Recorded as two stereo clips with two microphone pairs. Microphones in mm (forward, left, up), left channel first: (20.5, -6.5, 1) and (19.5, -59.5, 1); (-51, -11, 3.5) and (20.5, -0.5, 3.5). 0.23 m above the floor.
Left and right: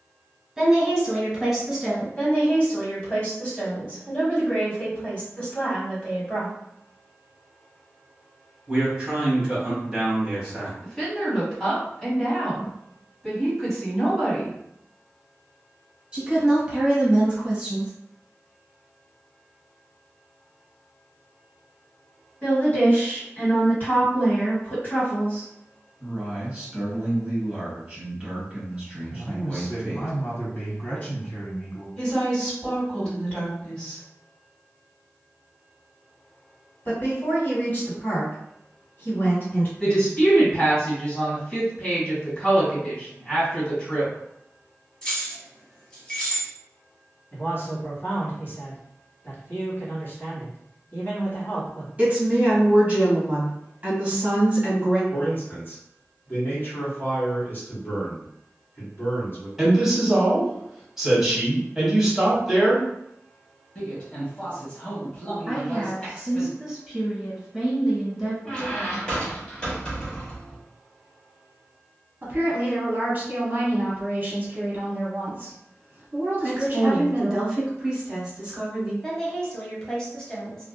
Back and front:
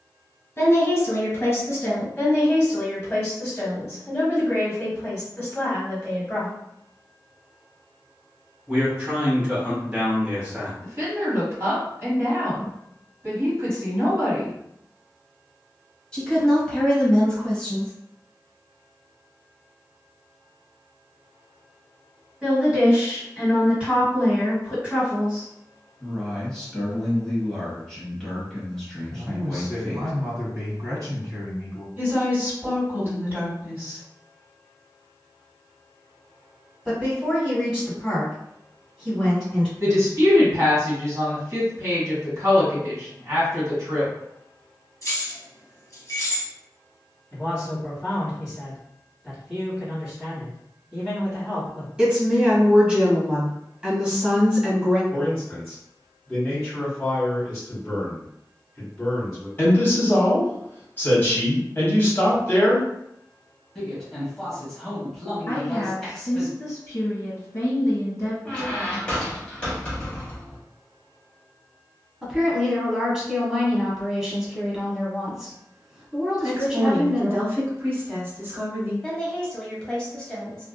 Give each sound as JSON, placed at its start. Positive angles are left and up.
{"t": 0.6, "sound": "a woman speaking", "azimuth_deg": -165, "distance_m": 1.8}
{"t": 2.2, "sound": "a woman speaking", "azimuth_deg": 140, "distance_m": 1.4}
{"t": 8.7, "sound": "a man speaking", "azimuth_deg": -40, "distance_m": 1.6}
{"t": 10.8, "sound": "a woman speaking", "azimuth_deg": 0, "distance_m": 1.7}
{"t": 16.1, "sound": "a woman speaking", "azimuth_deg": -115, "distance_m": 1.2}
{"t": 22.4, "sound": "a woman speaking", "azimuth_deg": 70, "distance_m": 1.6}
{"t": 26.0, "sound": "a man speaking", "azimuth_deg": -95, "distance_m": 1.5}
{"t": 29.1, "sound": "a man speaking", "azimuth_deg": 35, "distance_m": 1.7}
{"t": 32.0, "sound": "a woman speaking", "azimuth_deg": 30, "distance_m": 1.9}
{"t": 36.9, "sound": "a woman speaking", "azimuth_deg": 90, "distance_m": 1.7}
{"t": 39.8, "sound": "a woman speaking", "azimuth_deg": 30, "distance_m": 1.8}
{"t": 45.0, "sound": "keys jangling", "azimuth_deg": 160, "distance_m": 1.0}
{"t": 47.3, "sound": "a man speaking", "azimuth_deg": 100, "distance_m": 1.2}
{"t": 52.0, "sound": "a woman speaking", "azimuth_deg": -55, "distance_m": 1.6}
{"t": 55.1, "sound": "a man speaking", "azimuth_deg": 105, "distance_m": 1.4}
{"t": 59.6, "sound": "a man speaking", "azimuth_deg": -160, "distance_m": 1.5}
{"t": 63.8, "sound": "a man speaking", "azimuth_deg": 115, "distance_m": 1.0}
{"t": 65.5, "sound": "a woman speaking", "azimuth_deg": -175, "distance_m": 1.8}
{"t": 68.5, "sound": "a squeak", "azimuth_deg": 135, "distance_m": 1.1}
{"t": 72.2, "sound": "a woman speaking", "azimuth_deg": -70, "distance_m": 1.3}
{"t": 76.4, "sound": "a woman speaking", "azimuth_deg": -30, "distance_m": 1.2}
{"t": 79.0, "sound": "a woman speaking", "azimuth_deg": 140, "distance_m": 0.9}